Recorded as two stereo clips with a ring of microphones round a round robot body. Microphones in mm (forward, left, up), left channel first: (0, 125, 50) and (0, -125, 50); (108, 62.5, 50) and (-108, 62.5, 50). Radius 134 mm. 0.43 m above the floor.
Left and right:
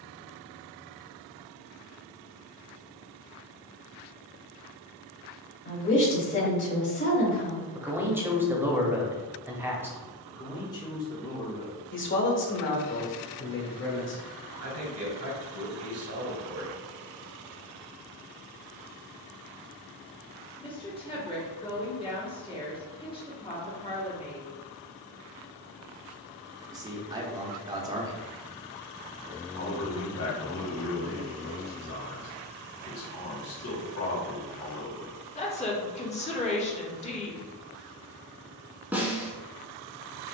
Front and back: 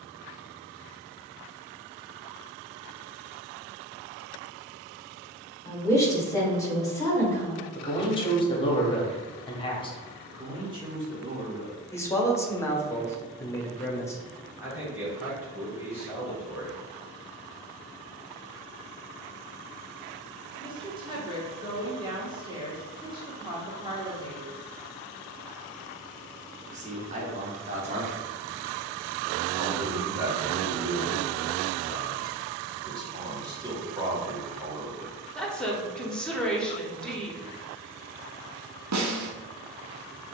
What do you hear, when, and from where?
5.7 s a woman speaking: 75° left, 2.0 m
7.8 s a man speaking: 20° right, 0.8 m
10.3 s a man speaking: 145° left, 1.4 m
11.9 s a man speaking: 75° left, 1.2 m
14.6 s a man speaking: 100° right, 1.8 m
20.6 s a woman speaking: 135° left, 1.3 m
26.7 s a man speaking: 155° right, 0.8 m
29.6 s a man speaking: 110° left, 1.7 m
35.4 s a woman speaking: 80° left, 1.1 m
38.9 s a snare drum: 175° right, 0.7 m